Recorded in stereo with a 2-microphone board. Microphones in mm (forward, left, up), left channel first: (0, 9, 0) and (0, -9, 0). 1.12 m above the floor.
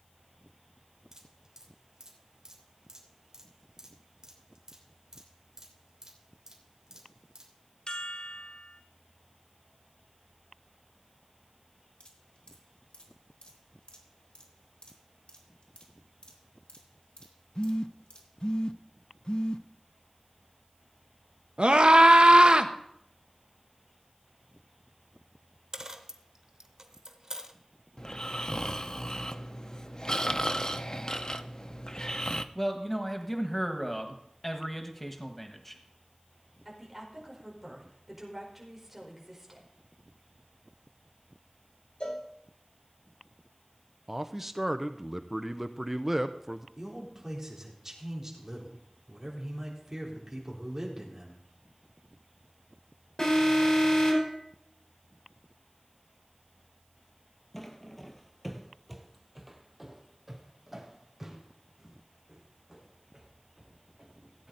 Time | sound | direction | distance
1.1 | dripping | 35° right (ahead or behind) | 3 m
7.9 | a chime | 50° left (ahead or behind) | 0.7 m
12.0 | dripping | 85° left | 2.5 m
17.6 | a phone buzzing | 45° left (ahead or behind) | 0.6 m
21.6 | a scream | 65° right (ahead or behind) | 1.0 m
25.7 | a dropped coin | 45° right (ahead or behind) | 1.1 m
28.0 | snoring | 35° left (ahead or behind) | 0.6 m
32.5 | a man speaking | 10° left (ahead or behind) | 1.3 m
36.6 | a woman speaking | 10° right (ahead or behind) | 4.5 m
42.0 | a cowbell | 75° left (ahead or behind) | 3 m
44.1 | a man speaking | 10° right (ahead or behind) | 0.6 m
46.8 | a man speaking | 25° right (ahead or behind) | 3.5 m
53.2 | an alarm | 40° left (ahead or behind) | 4.5 m
57.5 | footsteps | 5° left (ahead or behind) | 1.1 m